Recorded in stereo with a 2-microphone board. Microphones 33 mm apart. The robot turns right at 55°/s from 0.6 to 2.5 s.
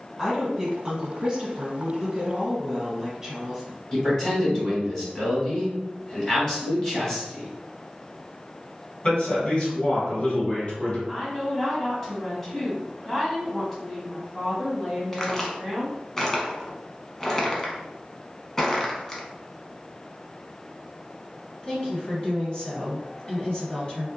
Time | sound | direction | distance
0.2 | a woman speaking | 135° right | 1.6 m
3.9 | a man speaking | 15° left (ahead or behind) | 1.3 m
9.0 | a man speaking | 40° left (ahead or behind) | 1.7 m
11.1 | a woman speaking | 10° left (ahead or behind) | 1.2 m
15.1 | a crack | 15° left (ahead or behind) | 0.7 m
21.6 | a woman speaking | 30° left (ahead or behind) | 1.9 m